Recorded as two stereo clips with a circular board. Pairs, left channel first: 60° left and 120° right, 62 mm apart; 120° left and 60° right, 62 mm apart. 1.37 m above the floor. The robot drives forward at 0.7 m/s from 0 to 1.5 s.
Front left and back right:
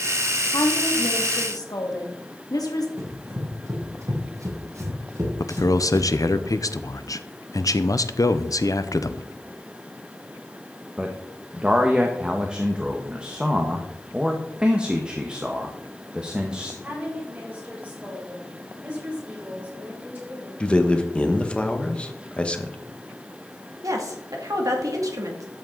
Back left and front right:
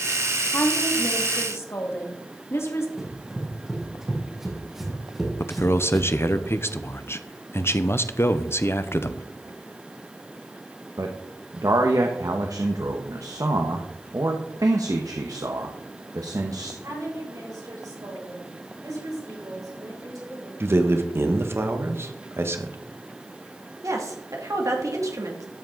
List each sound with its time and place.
0.5 s a woman speaking: 55° left, 2 m; by 2.9 s 75° left, 1.9 m
3.0 s running footsteps: 145° right, 4 m; by 6.4 s 155° right, 2 m
5.4 s a man speaking: 75° left, 0.7 m
11.0 s a man speaking: 45° right, 1.1 m
16.8 s a woman speaking: 55° right, 5.5 m
20.6 s a man speaking: 15° right, 1.3 m
23.8 s a woman speaking: 95° right, 2.5 m